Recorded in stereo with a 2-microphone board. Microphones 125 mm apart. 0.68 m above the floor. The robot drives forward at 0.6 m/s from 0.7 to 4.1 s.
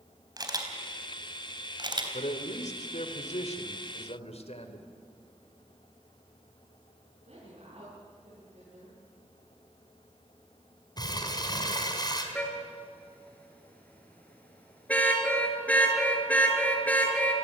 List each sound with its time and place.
0.4 s a camera shutter: 30° right (ahead or behind), 4 m; by 2.0 s 40° right (ahead or behind), 3.5 m
2.1 s a man speaking: 70° left (ahead or behind), 2.5 m; by 4.9 s 55° left (ahead or behind), 2.5 m
7.3 s a woman speaking: 65° right (ahead or behind), 10 m
11.0 s crumpling: 35° left (ahead or behind), 3.5 m
12.3 s a car horn: 10° left (ahead or behind), 4.5 m